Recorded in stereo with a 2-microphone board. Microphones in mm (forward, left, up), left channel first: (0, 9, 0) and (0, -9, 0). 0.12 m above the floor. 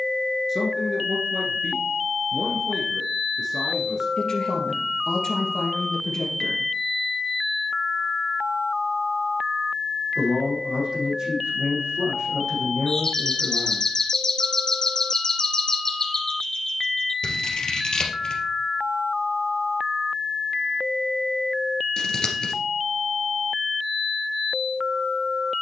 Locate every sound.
0.5 s a man speaking: 15° right (ahead or behind), 1.6 m
4.2 s a woman speaking: 45° left (ahead or behind), 2.5 m
10.2 s a man speaking: 55° right (ahead or behind), 5 m
12.9 s a doorbell: 40° left (ahead or behind), 2 m
17.2 s scissors: 45° left (ahead or behind), 2.5 m
22.0 s scissors: 40° left (ahead or behind), 1.8 m